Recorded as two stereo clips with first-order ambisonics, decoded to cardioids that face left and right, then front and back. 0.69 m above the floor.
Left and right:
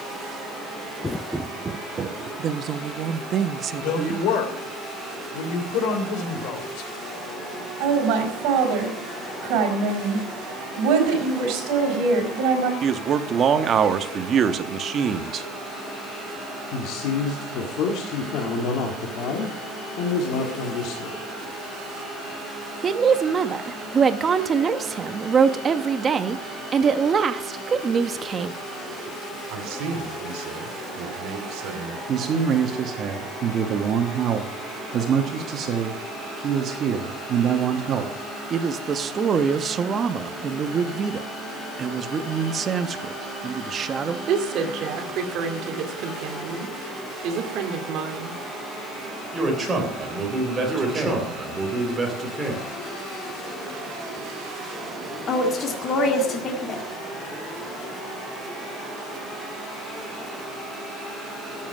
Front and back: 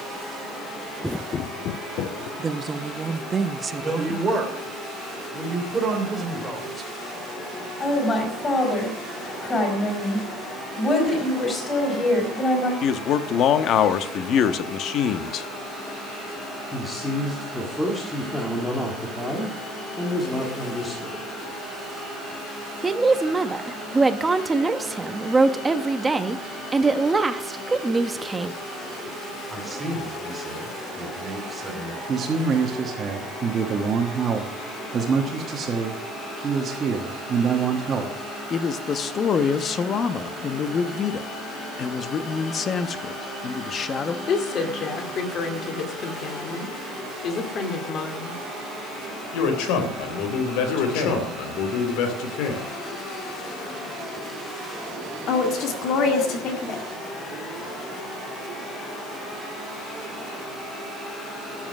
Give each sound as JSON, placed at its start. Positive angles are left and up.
{"t": 1.0, "sound": "footsteps", "azimuth_deg": 105, "distance_m": 0.6}
{"t": 2.4, "sound": "a woman speaking", "azimuth_deg": -120, "distance_m": 0.6}
{"t": 3.8, "sound": "a woman speaking", "azimuth_deg": 105, "distance_m": 2.5}
{"t": 7.8, "sound": "a woman speaking", "azimuth_deg": -70, "distance_m": 4.5}
{"t": 12.8, "sound": "a man speaking", "azimuth_deg": -35, "distance_m": 0.8}
{"t": 16.7, "sound": "a man speaking", "azimuth_deg": 85, "distance_m": 1.8}
{"t": 22.8, "sound": "a woman speaking", "azimuth_deg": -120, "distance_m": 0.6}
{"t": 29.5, "sound": "a man speaking", "azimuth_deg": -105, "distance_m": 2.5}
{"t": 32.1, "sound": "a man speaking", "azimuth_deg": -125, "distance_m": 1.2}
{"t": 38.5, "sound": "a man speaking", "azimuth_deg": -40, "distance_m": 0.6}
{"t": 44.3, "sound": "a woman speaking", "azimuth_deg": -55, "distance_m": 2.0}
{"t": 49.3, "sound": "a man speaking", "azimuth_deg": -15, "distance_m": 3.5}
{"t": 50.7, "sound": "a man speaking", "azimuth_deg": -15, "distance_m": 2.5}
{"t": 55.3, "sound": "a woman speaking", "azimuth_deg": 35, "distance_m": 1.9}